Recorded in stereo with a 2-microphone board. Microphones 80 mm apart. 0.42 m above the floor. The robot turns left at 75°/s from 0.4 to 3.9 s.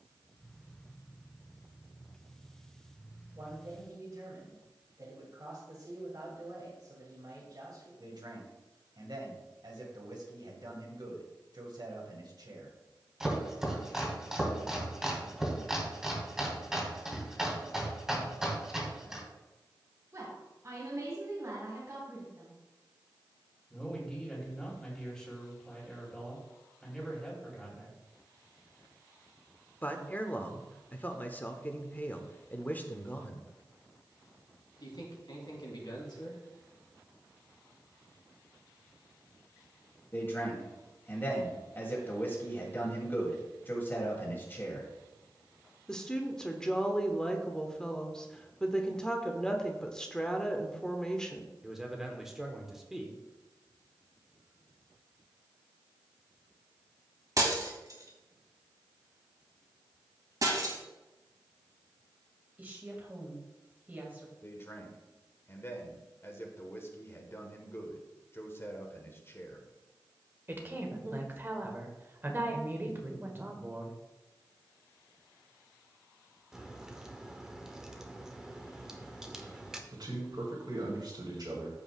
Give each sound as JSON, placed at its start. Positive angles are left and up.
{"t": 3.4, "sound": "a man speaking", "azimuth_deg": -70, "distance_m": 2.5}
{"t": 8.0, "sound": "a man speaking", "side_deg": -65, "distance_m": 2.0}
{"t": 13.2, "sound": "chopping", "side_deg": -5, "distance_m": 3.0}
{"t": 20.1, "sound": "a woman speaking", "side_deg": -40, "distance_m": 2.5}
{"t": 23.7, "sound": "a man speaking", "side_deg": 10, "distance_m": 3.0}
{"t": 29.8, "sound": "a man speaking", "side_deg": 25, "distance_m": 0.9}
{"t": 34.8, "sound": "a man speaking", "side_deg": 65, "distance_m": 3.0}
{"t": 40.1, "sound": "a man speaking", "side_deg": 25, "distance_m": 3.0}
{"t": 45.9, "sound": "a woman speaking", "side_deg": 10, "distance_m": 0.9}
{"t": 51.6, "sound": "a man speaking", "side_deg": -5, "distance_m": 1.3}
{"t": 57.4, "sound": "breaking glass", "side_deg": -50, "distance_m": 2.0}
{"t": 62.6, "sound": "a woman speaking", "side_deg": -20, "distance_m": 2.5}
{"t": 64.4, "sound": "a man speaking", "side_deg": 30, "distance_m": 1.5}
{"t": 70.5, "sound": "a woman speaking", "side_deg": -25, "distance_m": 1.5}
{"t": 76.5, "sound": "a crack", "side_deg": -5, "distance_m": 0.9}
{"t": 79.9, "sound": "a man speaking", "side_deg": -60, "distance_m": 2.5}